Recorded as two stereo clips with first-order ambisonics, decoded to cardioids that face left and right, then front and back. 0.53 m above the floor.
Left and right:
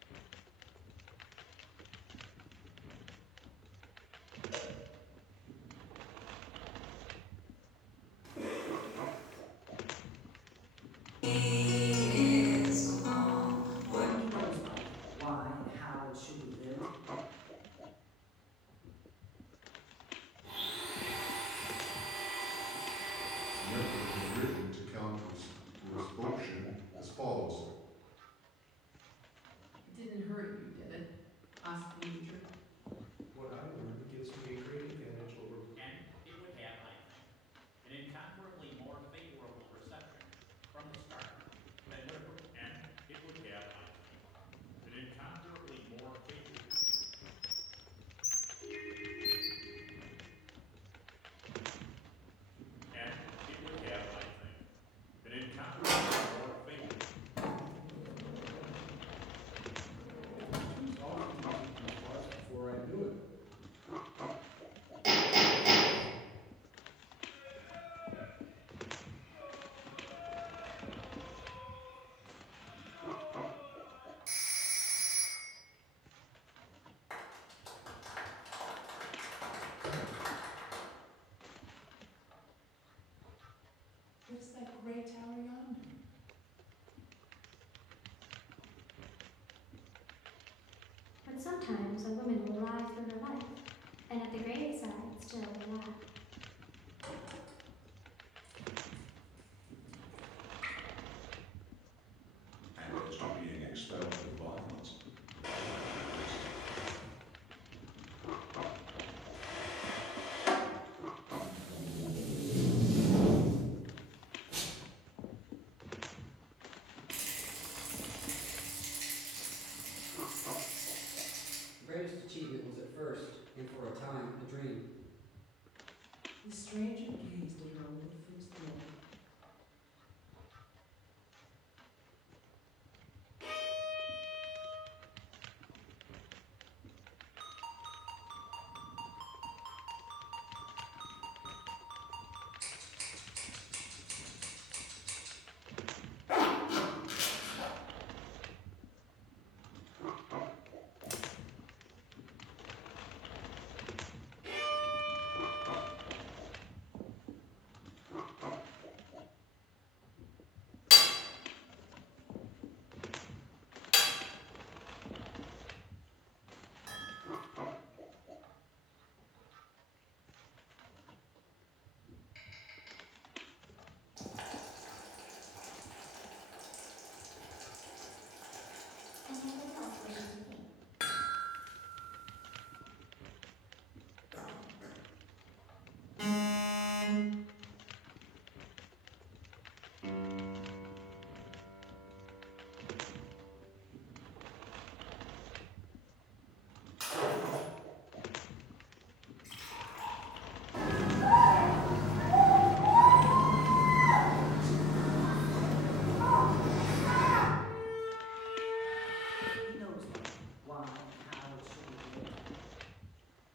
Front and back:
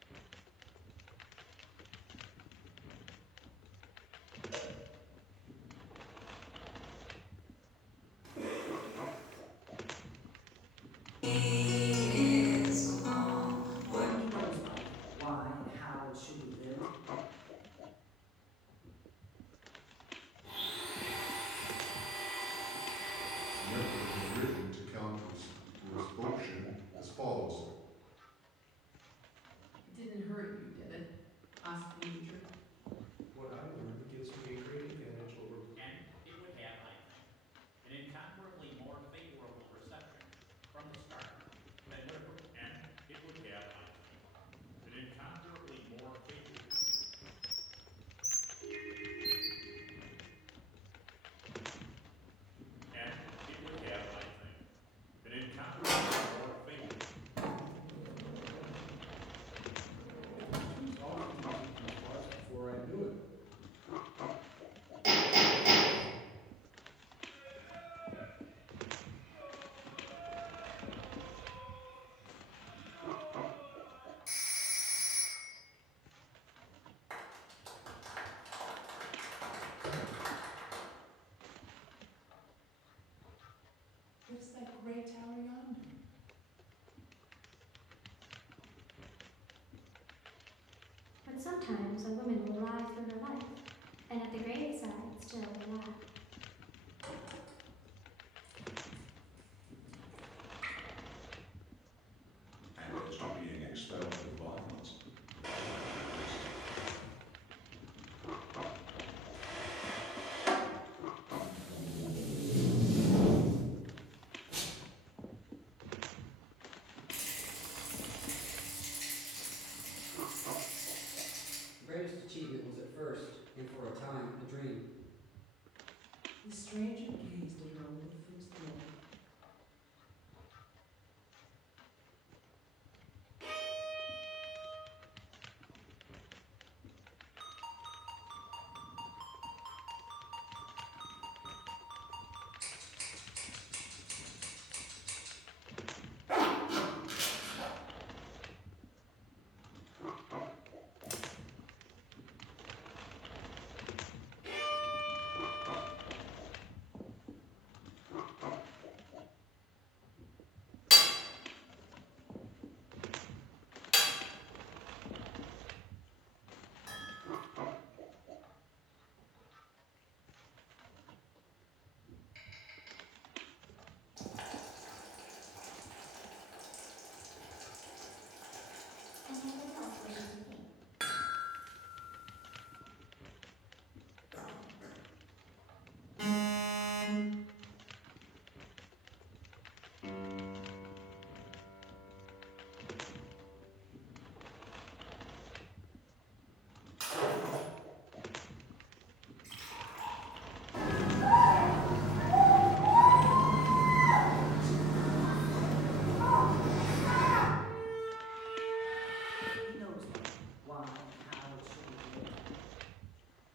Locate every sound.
4.5 s a cowbell: 155° left, 1.8 m
8.2 s a cough: 170° right, 0.8 m
11.2 s a guitar: 75° left, 0.6 m
14.2 s a man speaking: 125° right, 1.6 m
20.4 s a blender: 70° right, 1.8 m
23.6 s a man speaking: 160° right, 1.4 m
29.8 s a woman speaking: 120° right, 1.9 m
33.3 s a man speaking: straight behind, 1.3 m
35.8 s a man speaking: 150° right, 1.1 m
42.5 s a man speaking: 90° left, 0.7 m
46.7 s a bird: 80° left, 1.0 m
48.6 s a ringtone: 165° left, 0.6 m
52.9 s a man speaking: 145° left, 1.0 m
55.8 s a door slam: 80° right, 1.0 m
57.4 s a sliding door: 135° left, 0.5 m
60.7 s a man speaking: 80° left, 0.9 m
65.0 s hammering: 140° right, 1.5 m
67.3 s singing: 120° left, 1.0 m
74.3 s a phone ringing: 75° right, 1.1 m
77.1 s a clap: 175° left, 1.4 m
79.8 s tapping: 120° right, 0.9 m
84.3 s a woman speaking: 145° left, 1.4 m
91.3 s a woman speaking: 120° left, 1.2 m
97.0 s a crack: 145° right, 1.4 m
102.8 s a man speaking: 70° right, 0.9 m
105.4 s a drawer: 105° left, 0.5 m
111.3 s tape being pulled: 120° right, 1.1 m
117.1 s a rattle: 105° right, 1.1 m
121.8 s a man speaking: 85° right, 1.9 m
126.4 s a woman speaking: 90° left, 0.9 m
133.4 s a violin: 140° left, 0.5 m
137.4 s a ringtone: 110° right, 0.6 m
142.6 s scissors: 125° right, 1.8 m
146.3 s a zipper: 110° left, 0.6 m
151.0 s a crack: 35° right, 0.7 m
154.4 s a violin: 90° right, 2.0 m
160.9 s hammering: 65° left, 0.6 m
166.9 s a chime: 100° right, 1.7 m
172.3 s tapping: straight behind, 1.5 m
174.2 s boiling: 125° right, 1.0 m
179.3 s a woman speaking: 135° left, 1.3 m
181.0 s a chime: 115° left, 0.6 m
184.3 s a cough: 35° left, 0.9 m
186.2 s an alarm: 105° right, 1.8 m
190.0 s a piano: 30° right, 0.8 m
197.0 s breaking glass: 155° right, 1.5 m
199.4 s a splash: 165° left, 1.8 m
200.7 s a scream: 125° right, 0.8 m
207.6 s a squeak: 130° left, 0.9 m
209.7 s a man speaking: 135° left, 0.8 m